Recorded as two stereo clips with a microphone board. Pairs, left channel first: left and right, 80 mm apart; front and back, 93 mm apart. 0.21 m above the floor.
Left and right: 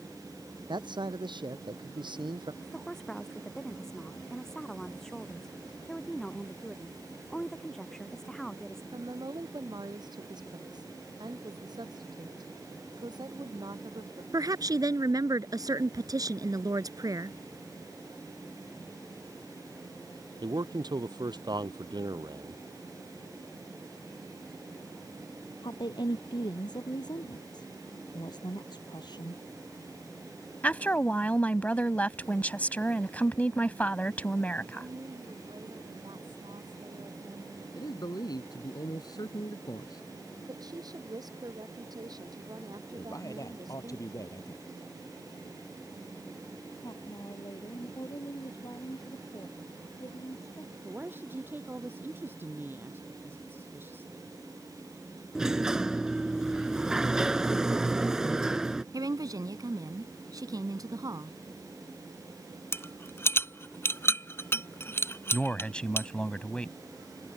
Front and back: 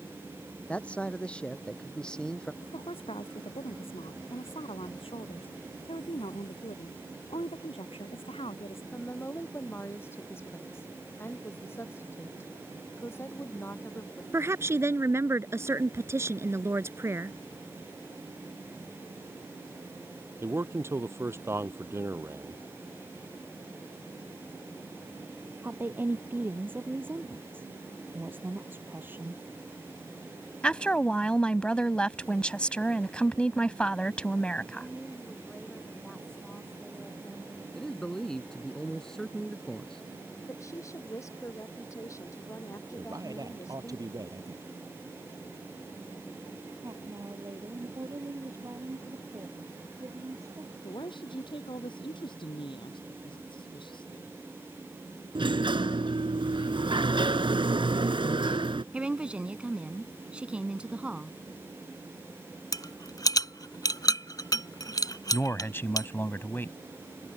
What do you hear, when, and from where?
0.7 s a man speaking: 75° right; by 2.5 s 80° right
2.6 s a woman speaking: 5° left
8.9 s a woman speaking: 65° right
14.3 s a woman speaking: 120° right
20.4 s a man speaking: 115° right
25.6 s a woman speaking: 115° left
30.6 s a woman speaking: 60° left
34.7 s a woman speaking: 80° right
37.8 s a man speaking: 85° left
40.5 s a woman speaking: 55° right
43.0 s a man speaking: 135° left
46.8 s a woman speaking: 130° left
50.8 s a woman speaking: 25° right
55.4 s a sliding door: 170° right
58.9 s a woman speaking: 105° right
62.7 s a rattle: 40° left
65.3 s a man speaking: 30° left